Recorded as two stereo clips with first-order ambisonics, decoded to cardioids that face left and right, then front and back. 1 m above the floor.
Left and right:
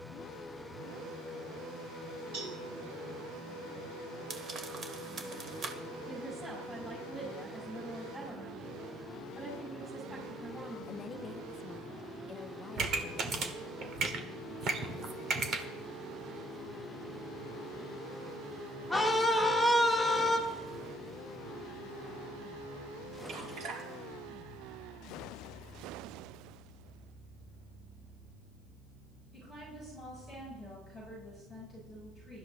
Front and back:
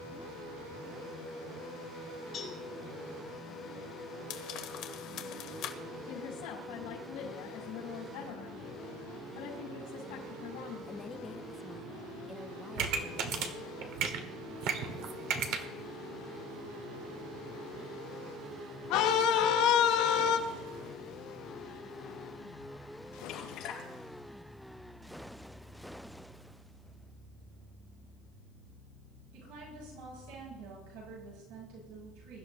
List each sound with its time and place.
2.3 s a cowbell: 70° right, 8 m
4.3 s frying: 30° right, 1.5 m
6.1 s a woman speaking: 10° right, 3.5 m
10.9 s a woman speaking: 70° left, 0.6 m
12.8 s a pop: 145° right, 1.4 m
18.9 s a scream: 5° left, 1.7 m
23.2 s dripping: 45° right, 5.5 m
29.3 s a woman speaking: 170° right, 7 m